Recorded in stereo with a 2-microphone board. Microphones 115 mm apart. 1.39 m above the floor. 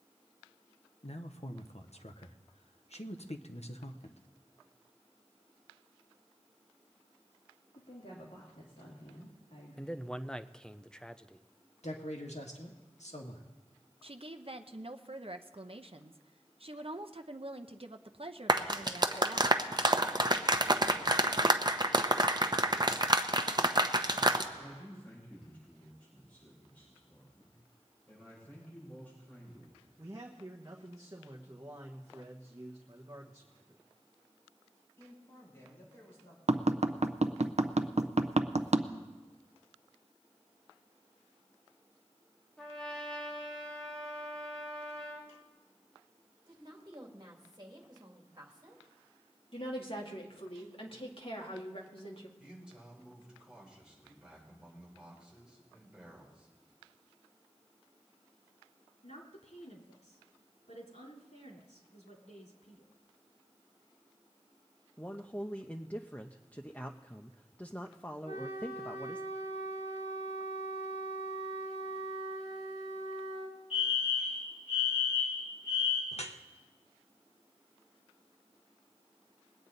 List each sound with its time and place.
1.0 s a man speaking: 70° left (ahead or behind), 1.0 m
7.8 s a woman speaking: 80° left, 2.5 m
9.8 s a man speaking: 5° left (ahead or behind), 0.5 m
11.8 s a man speaking: 85° left, 1.8 m
14.0 s a woman speaking: 55° right (ahead or behind), 0.8 m
18.5 s a clap: 40° right (ahead or behind), 0.7 m
24.6 s a man speaking: 15° left (ahead or behind), 5.5 m
30.0 s a man speaking: 35° right (ahead or behind), 1.2 m
35.0 s a man speaking: 25° left (ahead or behind), 6.5 m
36.5 s tapping: 80° right, 0.6 m
42.6 s a trumpet: 10° left (ahead or behind), 2 m
46.5 s a woman speaking: 35° right (ahead or behind), 2.5 m
49.5 s a woman speaking: 55° left (ahead or behind), 2 m
52.4 s a man speaking: 5° right (ahead or behind), 5 m
59.0 s a woman speaking: 80° left, 3.5 m
65.0 s a man speaking: 15° left (ahead or behind), 0.6 m
68.2 s a flute: 85° left, 4.5 m
73.7 s a fire alarm: 10° right (ahead or behind), 5 m
76.1 s dripping: 70° left (ahead or behind), 0.9 m